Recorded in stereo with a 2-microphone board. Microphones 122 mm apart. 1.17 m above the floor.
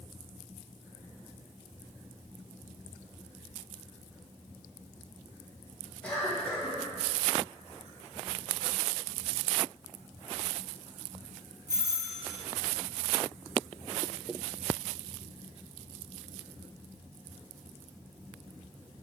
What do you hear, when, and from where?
6.0 s a cough: 10° left (ahead or behind), 1.7 m
11.7 s a doorbell: 65° right (ahead or behind), 2 m